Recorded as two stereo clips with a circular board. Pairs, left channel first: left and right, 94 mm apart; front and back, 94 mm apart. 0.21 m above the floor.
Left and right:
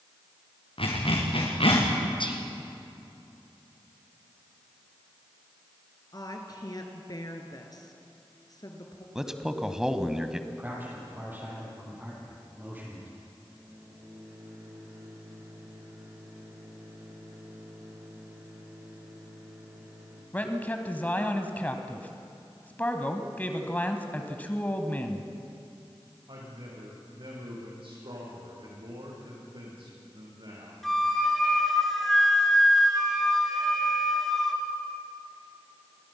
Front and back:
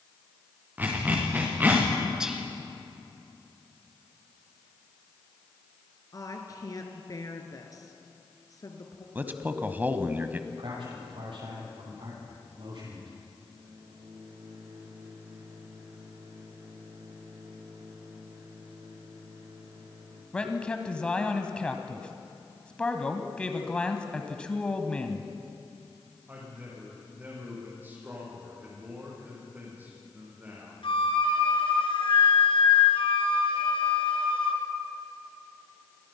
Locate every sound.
0.8 s a zipper: 110° left, 5 m
2.2 s whispering: 100° left, 2.5 m
6.1 s a woman speaking: 50° left, 3 m
9.2 s a man speaking: 165° right, 1.2 m
10.5 s a man speaking: 160° right, 9 m
13.4 s a microwave: 155° right, 5.5 m
20.3 s a man speaking: 60° left, 1.5 m
26.3 s a man speaking: 110° right, 9.5 m
30.8 s a flute: 5° left, 2.5 m